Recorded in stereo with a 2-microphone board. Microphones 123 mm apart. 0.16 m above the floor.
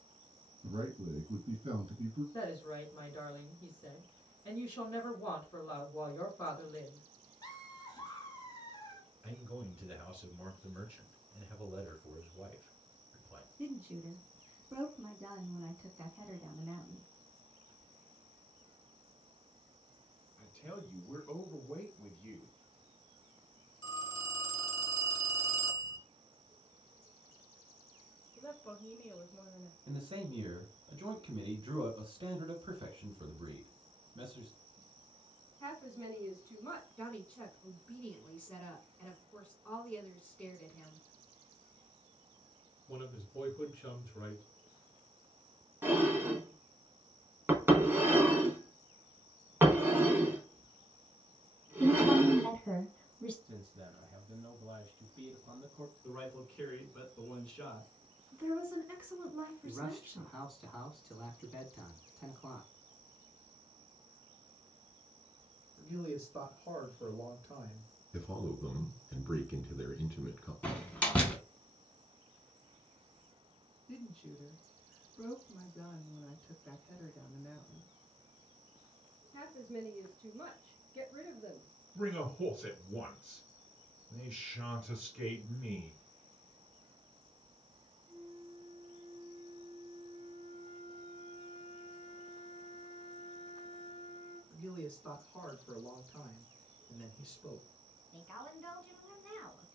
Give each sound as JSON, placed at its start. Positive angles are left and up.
{"t": 0.6, "sound": "a man speaking", "side_deg": -45, "distance_m": 1.8}
{"t": 2.3, "sound": "a woman speaking", "side_deg": 20, "distance_m": 1.4}
{"t": 7.4, "sound": "laughter", "side_deg": 35, "distance_m": 1.4}
{"t": 9.2, "sound": "a man speaking", "side_deg": -10, "distance_m": 1.9}
{"t": 13.6, "sound": "a woman speaking", "side_deg": -15, "distance_m": 1.2}
{"t": 20.4, "sound": "a man speaking", "side_deg": 10, "distance_m": 1.1}
{"t": 23.8, "sound": "a phone ringing", "side_deg": 35, "distance_m": 1.0}
{"t": 28.4, "sound": "a woman speaking", "side_deg": 15, "distance_m": 1.1}
{"t": 29.9, "sound": "a man speaking", "side_deg": -45, "distance_m": 1.5}
{"t": 35.6, "sound": "a woman speaking", "side_deg": 25, "distance_m": 1.5}
{"t": 37.0, "sound": "a woman speaking", "side_deg": 10, "distance_m": 1.4}
{"t": 42.9, "sound": "a man speaking", "side_deg": 15, "distance_m": 1.2}
{"t": 45.8, "sound": "dishes clattering", "side_deg": -20, "distance_m": 0.7}
{"t": 51.8, "sound": "a woman speaking", "side_deg": 10, "distance_m": 1.0}
{"t": 53.5, "sound": "a man speaking", "side_deg": -40, "distance_m": 2.0}
{"t": 56.0, "sound": "a man speaking", "side_deg": 10, "distance_m": 1.3}
{"t": 58.3, "sound": "a woman speaking", "side_deg": -20, "distance_m": 1.0}
{"t": 59.6, "sound": "a man speaking", "side_deg": 0, "distance_m": 1.1}
{"t": 65.8, "sound": "a man speaking", "side_deg": -25, "distance_m": 1.4}
{"t": 68.1, "sound": "a man speaking", "side_deg": -5, "distance_m": 1.3}
{"t": 70.6, "sound": "a door slam", "side_deg": 10, "distance_m": 0.7}
{"t": 73.9, "sound": "a woman speaking", "side_deg": 5, "distance_m": 1.6}
{"t": 79.3, "sound": "a woman speaking", "side_deg": -25, "distance_m": 1.5}
{"t": 82.0, "sound": "a man speaking", "side_deg": -5, "distance_m": 2.0}
{"t": 88.1, "sound": "a flute", "side_deg": 55, "distance_m": 1.1}
{"t": 94.5, "sound": "a man speaking", "side_deg": 10, "distance_m": 1.4}
{"t": 98.1, "sound": "a woman speaking", "side_deg": 10, "distance_m": 1.1}